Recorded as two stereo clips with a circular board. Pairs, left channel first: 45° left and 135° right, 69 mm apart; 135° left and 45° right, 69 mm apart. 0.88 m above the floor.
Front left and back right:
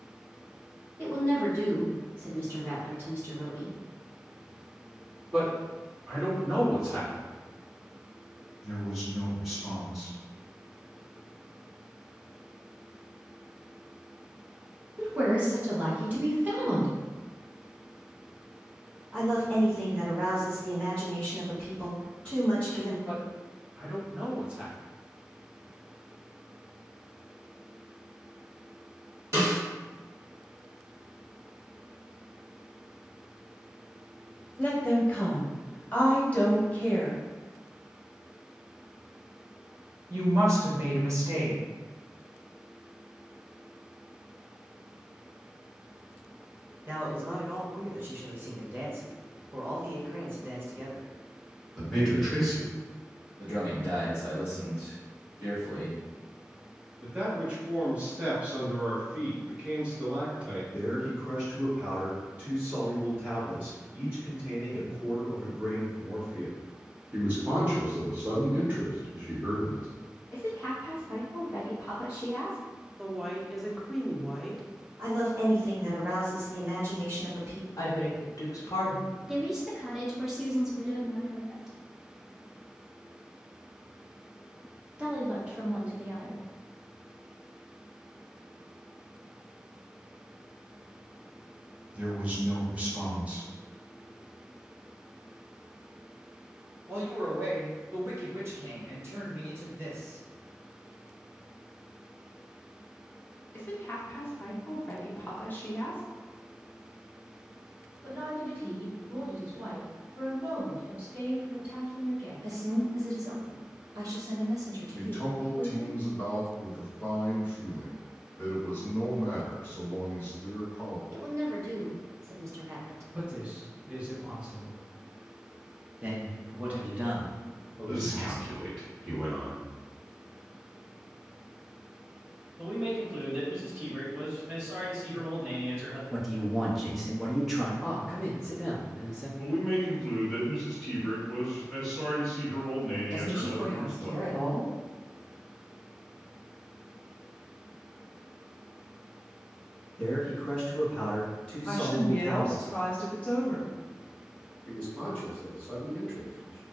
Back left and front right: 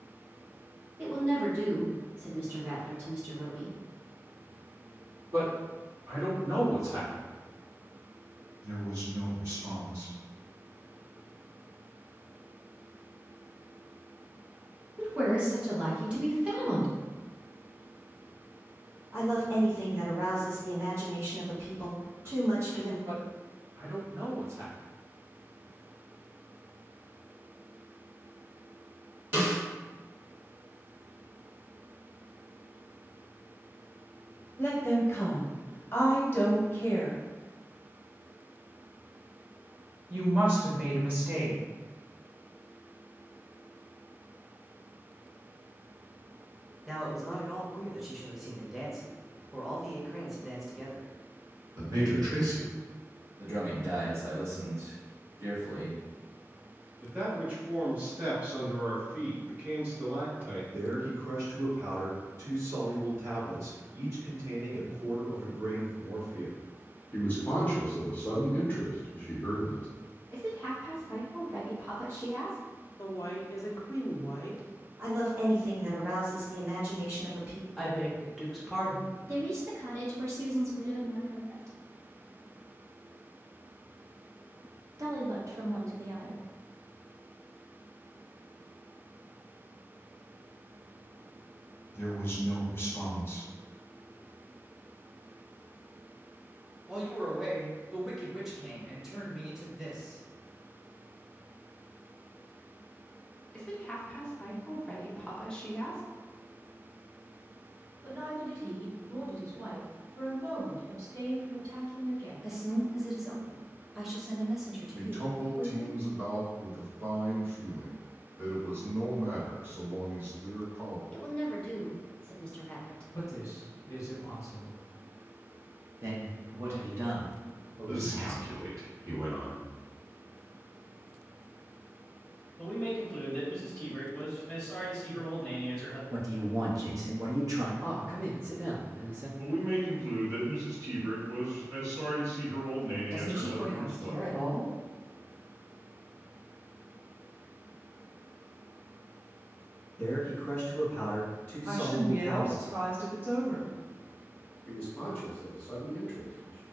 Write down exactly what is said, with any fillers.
"It will never do," said Mister Rattler to Mister Lily. "But I don't know what's happened." There was no response. "But where is such a lackey to be found?" "I love anything that arouses the imagination of a people. Too much given." "But I don't know what's happened." "Let them come. I don't care." "You must have made a mistake." Now, it was not at all queer that she should have seen him dancing, for all the eight cranes had danced together. "But Major Tracy..." The drumming died as I listened fearfully. "But that which formed steps under our feet became stalactite." "There he crushed to a powder two soluble tablets, each containing a quarter of a grain of morphia." He was conscious of a sudden interest as she heard this. "Is it half past five already, Papa?" she asked. "The white is a cream white." "I love anything that arouses the imagination of a people." "I beg the Duke's pardon." They reached the cottage where Susan's widow and mother lived. Dolly looked from one to the other. There was no response. "While you were away, the Wicked Witch came and turned me into this." "Is it half past five already, Papa?" she asked. "But neither did he, nor did his wife, for a moment abstain from attacking your guest." "As soon as it is open, I shall send a messenger to you." A tumult teems about with a fine feeling that it was no matter so long as their call. "It will never do," said Mister Rabbit. "But this is impossible." "Then what have you done?" "Let us calculate," he went on. "Well, we may conclude that Missus T-Bird was as sorry to see her old nanny as her husband." "What do you want, Jason? What are you trying... Ah, come in, sit down. Uh, well, we may conclude that Missus T-Bird was as sorry to see her old nanny as her husband. Doesn't she perhaps care at all?" There he crushed to a powder two soluble tablets. "I shouldn't be at all surprised if it's over." He was conscious of a sudden interest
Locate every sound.
1.0 s a woman speaking: 90° right, 1.4 m
5.3 s a man speaking: 65° right, 1.9 m
8.6 s a man speaking: 50° right, 1.4 m
15.0 s a woman speaking: 95° right, 0.8 m
19.1 s a woman speaking: 25° right, 1.2 m
23.1 s a man speaking: 70° right, 0.9 m
29.3 s a snare drum: 95° right, 1.4 m
34.6 s a woman speaking: 100° left, 0.8 m
40.1 s a woman speaking: 100° right, 0.9 m
46.9 s a man speaking: 130° right, 0.8 m
51.8 s a man speaking: 45° right, 1.2 m
53.4 s a man speaking: 70° right, 1.3 m
57.0 s a man speaking: 80° right, 1.1 m
60.7 s a man speaking: 70° right, 2.0 m
67.1 s a man speaking: straight behind, 0.7 m
70.3 s a woman speaking: 65° right, 1.1 m
73.0 s a woman speaking: 135° left, 0.5 m
75.0 s a woman speaking: 90° right, 1.9 m
77.8 s a woman speaking: 45° left, 0.7 m
79.3 s a woman speaking: 50° right, 1.0 m
85.0 s a woman speaking: 65° right, 0.7 m
91.9 s a man speaking: 165° left, 0.8 m
96.9 s a man speaking: 125° right, 1.0 m
103.5 s a woman speaking: 65° left, 0.6 m
108.0 s a woman speaking: 70° right, 1.9 m
112.4 s a woman speaking: 130° right, 0.7 m
114.9 s a man speaking: 5° right, 1.1 m
121.1 s a woman speaking: 155° right, 0.6 m
123.1 s a man speaking: 155° left, 0.9 m
126.0 s a man speaking: 70° right, 0.7 m
127.9 s a man speaking: 55° right, 1.8 m
132.6 s a man speaking: 155° right, 1.0 m
136.1 s a man speaking: 45° right, 0.8 m
137.8 s a man speaking: 40° right, 0.9 m
139.4 s a man speaking: 45° right, 1.8 m
143.1 s a woman speaking: 40° right, 1.1 m
150.0 s a man speaking: 110° left, 1.0 m
151.7 s a woman speaking: 15° right, 0.5 m
154.7 s a man speaking: 90° left, 1.0 m